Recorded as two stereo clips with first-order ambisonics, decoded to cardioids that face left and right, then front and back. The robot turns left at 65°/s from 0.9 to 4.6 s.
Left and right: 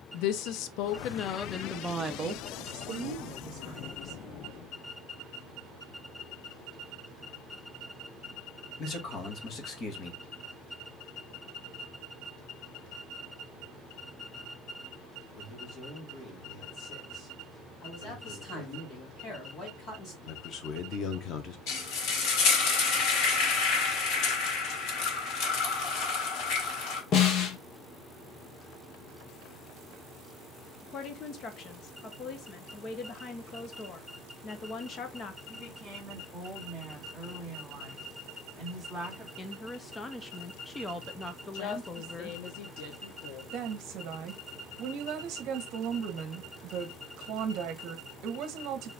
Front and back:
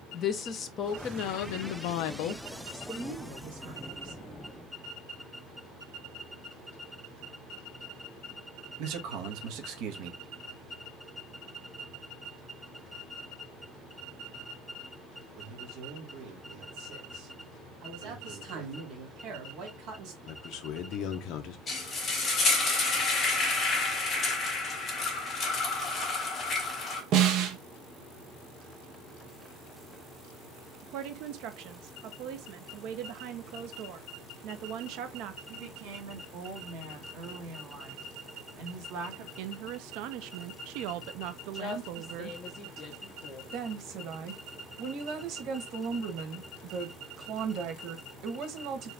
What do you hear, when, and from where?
0.1 s a woman speaking: 60° left, 0.6 m; by 2.4 s 40° right, 0.6 m
2.6 s a woman speaking: 80° right, 1.6 m; by 4.2 s 175° left, 1.6 m
8.8 s a man speaking: 150° left, 1.4 m
15.3 s a man speaking: 150° left, 2 m
17.8 s a man speaking: 145° left, 2.5 m
20.3 s a man speaking: 40° left, 1.0 m
21.7 s frying: 70° left, 2.5 m
27.1 s a snare drum: 140° left, 1.0 m
30.8 s a woman speaking: 150° left, 0.9 m
35.5 s a woman speaking: straight behind, 2.5 m
39.4 s a woman speaking: 165° left, 0.6 m
41.5 s a woman speaking: 60° left, 1.3 m
43.5 s a woman speaking: 135° right, 1.4 m